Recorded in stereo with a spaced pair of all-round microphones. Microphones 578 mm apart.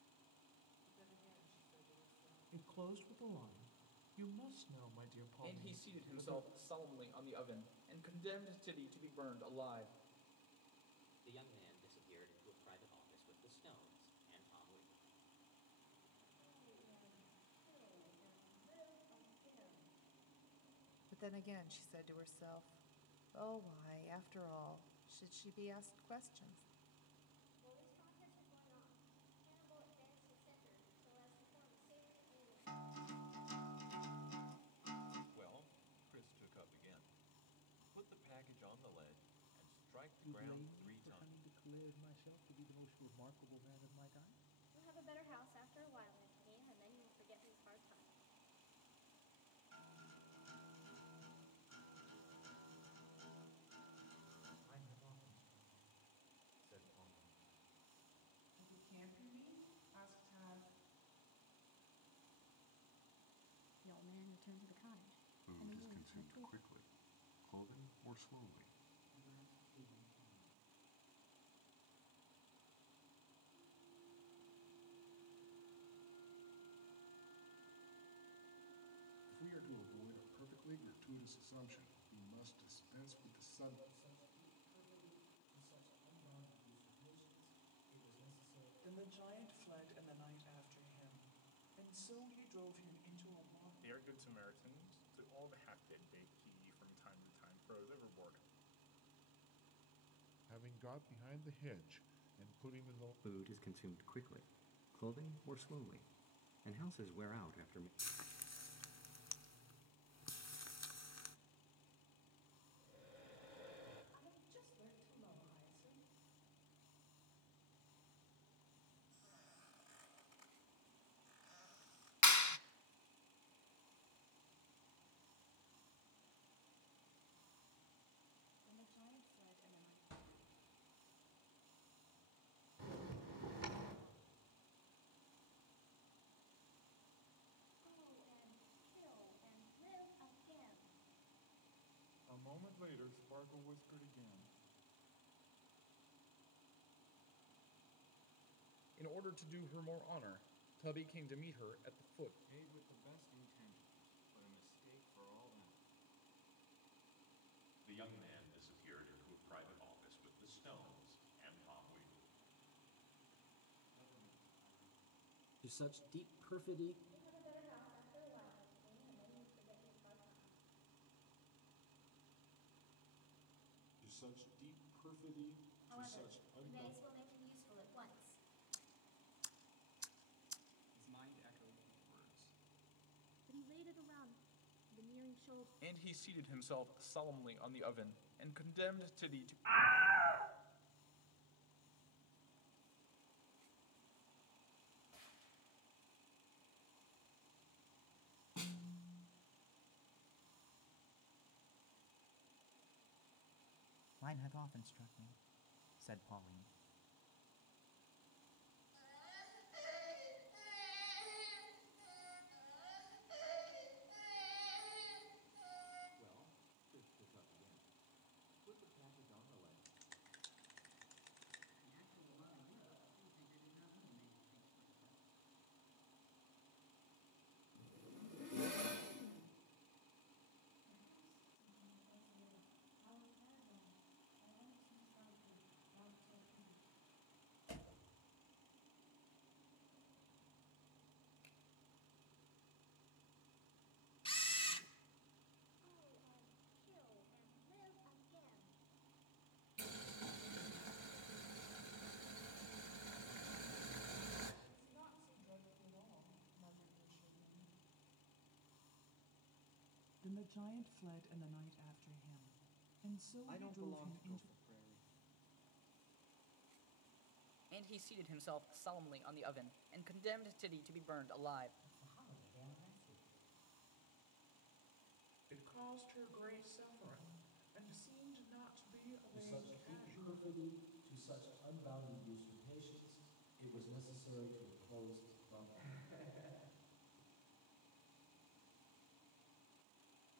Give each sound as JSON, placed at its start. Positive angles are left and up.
{"t": 0.9, "sound": "a woman speaking", "side_deg": 0, "distance_m": 6.5}
{"t": 2.5, "sound": "a woman speaking", "side_deg": -35, "distance_m": 1.1}
{"t": 5.4, "sound": "a man speaking", "side_deg": -10, "distance_m": 2.5}
{"t": 11.2, "sound": "a man speaking", "side_deg": 10, "distance_m": 4.0}
{"t": 16.4, "sound": "a woman speaking", "side_deg": 20, "distance_m": 7.5}
{"t": 21.1, "sound": "a woman speaking", "side_deg": 70, "distance_m": 1.0}
{"t": 27.6, "sound": "a woman speaking", "side_deg": 65, "distance_m": 5.0}
{"t": 32.7, "sound": "a guitar", "side_deg": 35, "distance_m": 1.8}
{"t": 35.3, "sound": "a man speaking", "side_deg": 65, "distance_m": 1.4}
{"t": 40.2, "sound": "a man speaking", "side_deg": 50, "distance_m": 0.8}
{"t": 44.7, "sound": "a woman speaking", "side_deg": 75, "distance_m": 2.5}
{"t": 49.7, "sound": "a guitar", "side_deg": -20, "distance_m": 8.0}
{"t": 54.6, "sound": "a man speaking", "side_deg": 5, "distance_m": 6.0}
{"t": 58.5, "sound": "a woman speaking", "side_deg": 45, "distance_m": 5.5}
{"t": 63.8, "sound": "a woman speaking", "side_deg": 40, "distance_m": 1.5}
{"t": 65.5, "sound": "a man speaking", "side_deg": 40, "distance_m": 1.1}
{"t": 69.1, "sound": "a man speaking", "side_deg": -20, "distance_m": 4.5}
{"t": 73.5, "sound": "a flute", "side_deg": 50, "distance_m": 7.5}
{"t": 79.3, "sound": "a man speaking", "side_deg": 40, "distance_m": 3.0}
{"t": 83.9, "sound": "a man speaking", "side_deg": -40, "distance_m": 7.0}
{"t": 88.8, "sound": "a woman speaking", "side_deg": 80, "distance_m": 3.5}
{"t": 93.8, "sound": "a man speaking", "side_deg": 65, "distance_m": 1.3}
{"t": 100.5, "sound": "a man speaking", "side_deg": 0, "distance_m": 0.7}
{"t": 103.2, "sound": "a man speaking", "side_deg": 10, "distance_m": 1.1}
{"t": 108.0, "sound": "frying", "side_deg": 30, "distance_m": 0.7}
{"t": 112.7, "sound": "breathing", "side_deg": 70, "distance_m": 4.5}
{"t": 114.1, "sound": "a woman speaking", "side_deg": -25, "distance_m": 7.5}
{"t": 119.1, "sound": "a squeak", "side_deg": 75, "distance_m": 5.5}
{"t": 122.2, "sound": "a clap", "side_deg": 30, "distance_m": 0.6}
{"t": 128.7, "sound": "a woman speaking", "side_deg": 65, "distance_m": 3.0}
{"t": 130.1, "sound": "a thud", "side_deg": 55, "distance_m": 4.5}
{"t": 132.8, "sound": "a bell", "side_deg": -40, "distance_m": 5.0}
{"t": 137.8, "sound": "a woman speaking", "side_deg": 45, "distance_m": 3.0}
{"t": 142.3, "sound": "a man speaking", "side_deg": 70, "distance_m": 2.0}
{"t": 149.0, "sound": "a man speaking", "side_deg": 15, "distance_m": 0.8}
{"t": 152.5, "sound": "a man speaking", "side_deg": 35, "distance_m": 1.7}
{"t": 157.8, "sound": "a man speaking", "side_deg": 60, "distance_m": 7.0}
{"t": 163.9, "sound": "a man speaking", "side_deg": 45, "distance_m": 7.5}
{"t": 165.6, "sound": "a man speaking", "side_deg": 30, "distance_m": 0.7}
{"t": 167.1, "sound": "a woman speaking", "side_deg": -10, "distance_m": 8.0}
{"t": 174.0, "sound": "a man speaking", "side_deg": -30, "distance_m": 3.5}
{"t": 175.9, "sound": "a woman speaking", "side_deg": 35, "distance_m": 7.0}
{"t": 178.7, "sound": "ticking", "side_deg": -25, "distance_m": 1.2}
{"t": 180.9, "sound": "a man speaking", "side_deg": -45, "distance_m": 3.0}
{"t": 183.5, "sound": "a woman speaking", "side_deg": -20, "distance_m": 0.8}
{"t": 185.8, "sound": "a man speaking", "side_deg": 60, "distance_m": 0.7}
{"t": 189.7, "sound": "a scream", "side_deg": -50, "distance_m": 1.8}
{"t": 195.1, "sound": "a gunshot", "side_deg": 80, "distance_m": 2.5}
{"t": 198.6, "sound": "a snare drum", "side_deg": 30, "distance_m": 1.4}
{"t": 204.2, "sound": "a man speaking", "side_deg": 50, "distance_m": 0.5}
{"t": 208.9, "sound": "a baby crying", "side_deg": 60, "distance_m": 7.0}
{"t": 212.5, "sound": "a baby crying", "side_deg": -25, "distance_m": 6.5}
{"t": 216.2, "sound": "a man speaking", "side_deg": -5, "distance_m": 3.0}
{"t": 219.8, "sound": "a finger snap", "side_deg": 40, "distance_m": 1.8}
{"t": 221.8, "sound": "a man speaking", "side_deg": 70, "distance_m": 10.0}
{"t": 227.8, "sound": "a zipper", "side_deg": 75, "distance_m": 4.0}
{"t": 230.9, "sound": "a woman speaking", "side_deg": 30, "distance_m": 9.0}
{"t": 237.7, "sound": "a door slam", "side_deg": 40, "distance_m": 1.7}
{"t": 241.4, "sound": "a finger snap", "side_deg": 10, "distance_m": 4.0}
{"t": 244.2, "sound": "a camera shutter", "side_deg": 10, "distance_m": 1.0}
{"t": 245.8, "sound": "a woman speaking", "side_deg": 25, "distance_m": 4.0}
{"t": 249.8, "sound": "boiling", "side_deg": -50, "distance_m": 2.5}
{"t": 254.6, "sound": "a woman speaking", "side_deg": 65, "distance_m": 9.5}
{"t": 260.2, "sound": "a woman speaking", "side_deg": 15, "distance_m": 1.1}
{"t": 263.5, "sound": "a man speaking", "side_deg": 15, "distance_m": 1.7}
{"t": 267.7, "sound": "a man speaking", "side_deg": -60, "distance_m": 0.6}
{"t": 271.8, "sound": "a woman speaking", "side_deg": -30, "distance_m": 6.5}
{"t": 275.5, "sound": "a woman speaking", "side_deg": -20, "distance_m": 4.0}
{"t": 279.3, "sound": "a man speaking", "side_deg": 35, "distance_m": 7.5}
{"t": 285.7, "sound": "laughter", "side_deg": -20, "distance_m": 6.0}